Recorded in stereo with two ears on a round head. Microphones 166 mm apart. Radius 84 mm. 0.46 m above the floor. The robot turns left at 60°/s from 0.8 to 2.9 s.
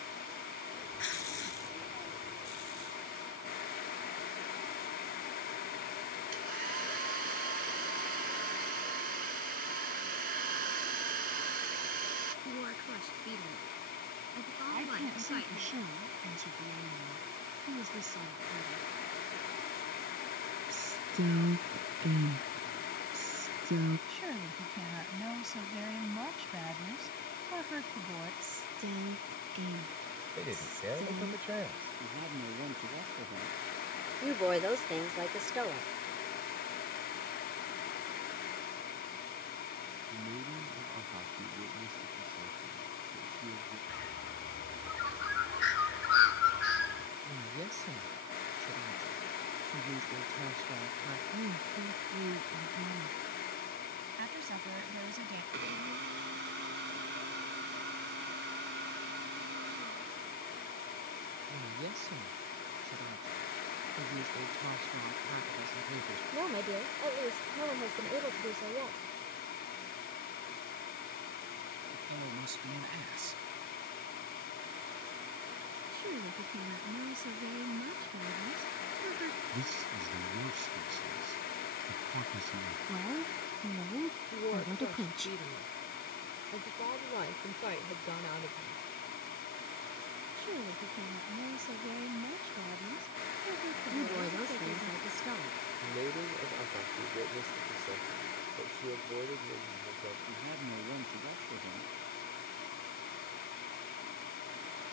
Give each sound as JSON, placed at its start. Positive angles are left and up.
{"t": 1.0, "sound": "tearing paper", "azimuth_deg": 95}
{"t": 6.3, "sound": "a hair dryer", "side_deg": -55}
{"t": 12.4, "sound": "a woman speaking", "side_deg": 55}
{"t": 14.7, "sound": "a woman speaking", "side_deg": -45}
{"t": 20.7, "sound": "a woman speaking", "side_deg": -75}
{"t": 24.1, "sound": "a woman speaking", "side_deg": -5}
{"t": 28.4, "sound": "a woman speaking", "side_deg": -80}
{"t": 30.4, "sound": "a man speaking", "side_deg": -10}
{"t": 32.0, "sound": "a woman speaking", "side_deg": -40}
{"t": 34.2, "sound": "a woman speaking", "side_deg": -5}
{"t": 40.1, "sound": "a man speaking", "side_deg": -30}
{"t": 43.9, "sound": "a bird", "side_deg": 65}
{"t": 47.2, "sound": "a woman speaking", "side_deg": -20}
{"t": 51.3, "sound": "a woman speaking", "side_deg": -80}
{"t": 54.2, "sound": "a woman speaking", "side_deg": -60}
{"t": 55.5, "sound": "a blender", "side_deg": -65}
{"t": 61.5, "sound": "a woman speaking", "side_deg": -65}
{"t": 66.3, "sound": "a woman speaking", "side_deg": -25}
{"t": 71.9, "sound": "a man speaking", "side_deg": -70}
{"t": 75.9, "sound": "a woman speaking", "side_deg": -55}
{"t": 79.5, "sound": "a man speaking", "side_deg": -70}
{"t": 82.9, "sound": "a woman speaking", "side_deg": 0}
{"t": 84.3, "sound": "a woman speaking", "side_deg": 50}
{"t": 90.3, "sound": "a woman speaking", "side_deg": -50}
{"t": 93.9, "sound": "a woman speaking", "side_deg": -20}
{"t": 95.8, "sound": "a man speaking", "side_deg": -35}
{"t": 100.3, "sound": "a woman speaking", "side_deg": -65}